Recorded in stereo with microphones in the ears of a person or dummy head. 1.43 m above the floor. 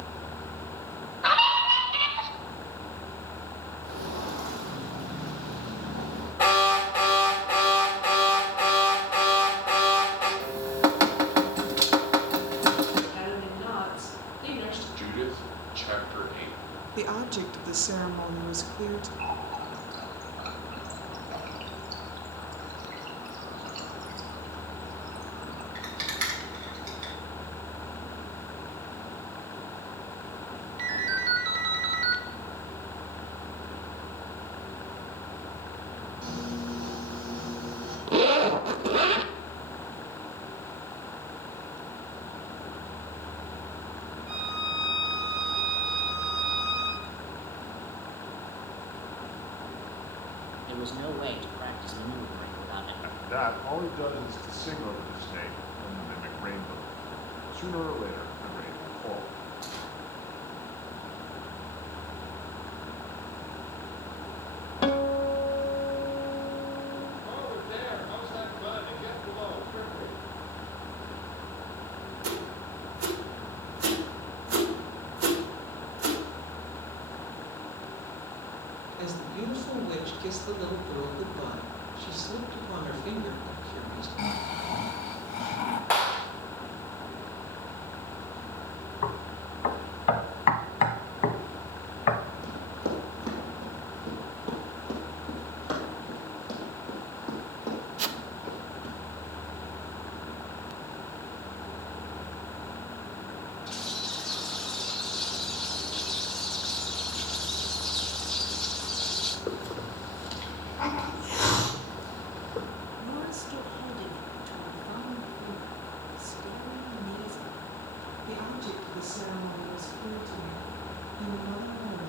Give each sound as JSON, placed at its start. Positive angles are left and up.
{"t": 1.2, "sound": "a scream", "side_deg": 0, "distance_m": 1.5}
{"t": 3.8, "sound": "footsteps", "side_deg": -65, "distance_m": 3.0}
{"t": 6.4, "sound": "an alarm", "side_deg": 10, "distance_m": 4.5}
{"t": 10.4, "sound": "dripping", "side_deg": -20, "distance_m": 0.9}
{"t": 13.1, "sound": "a woman speaking", "side_deg": 25, "distance_m": 3.0}
{"t": 15.0, "sound": "a man speaking", "side_deg": -40, "distance_m": 3.0}
{"t": 17.0, "sound": "a woman speaking", "side_deg": -65, "distance_m": 0.9}
{"t": 19.2, "sound": "a running tap", "side_deg": -45, "distance_m": 1.4}
{"t": 25.8, "sound": "a rattle", "side_deg": -45, "distance_m": 3.0}
{"t": 30.8, "sound": "a ringtone", "side_deg": -40, "distance_m": 1.1}
{"t": 36.2, "sound": "a piano", "side_deg": -30, "distance_m": 2.5}
{"t": 38.1, "sound": "a zipper", "side_deg": -35, "distance_m": 0.5}
{"t": 44.3, "sound": "a violin", "side_deg": -40, "distance_m": 4.0}
{"t": 50.7, "sound": "a man speaking", "side_deg": -20, "distance_m": 1.0}
{"t": 53.0, "sound": "a man speaking", "side_deg": 20, "distance_m": 0.9}
{"t": 59.6, "sound": "tearing paper", "side_deg": -50, "distance_m": 4.5}
{"t": 64.8, "sound": "a guitar", "side_deg": 30, "distance_m": 1.3}
{"t": 67.2, "sound": "a woman speaking", "side_deg": 25, "distance_m": 3.0}
{"t": 72.2, "sound": "a whoosh", "side_deg": -75, "distance_m": 2.0}
{"t": 79.0, "sound": "a woman speaking", "side_deg": -65, "distance_m": 3.5}
{"t": 84.2, "sound": "snoring", "side_deg": 30, "distance_m": 0.8}
{"t": 85.9, "sound": "a clap", "side_deg": 5, "distance_m": 2.5}
{"t": 89.0, "sound": "knocking", "side_deg": 35, "distance_m": 0.9}
{"t": 92.4, "sound": "running footsteps", "side_deg": -55, "distance_m": 2.5}
{"t": 98.0, "sound": "a whoosh", "side_deg": -45, "distance_m": 0.7}
{"t": 103.7, "sound": "a bird", "side_deg": 0, "distance_m": 1.1}
{"t": 109.5, "sound": "a hiss", "side_deg": 15, "distance_m": 1.6}
{"t": 113.0, "sound": "a woman speaking", "side_deg": -70, "distance_m": 2.5}
{"t": 118.3, "sound": "a woman speaking", "side_deg": -80, "distance_m": 1.7}